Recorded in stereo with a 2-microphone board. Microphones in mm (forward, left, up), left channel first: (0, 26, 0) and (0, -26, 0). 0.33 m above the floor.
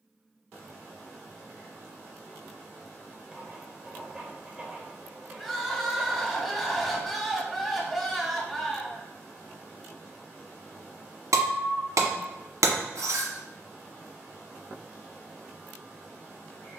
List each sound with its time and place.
3.3 s writing: 15° right (ahead or behind), 0.9 m
5.4 s crying: centre (ahead or behind), 0.8 m
11.3 s breaking glass: 75° right (ahead or behind), 1.1 m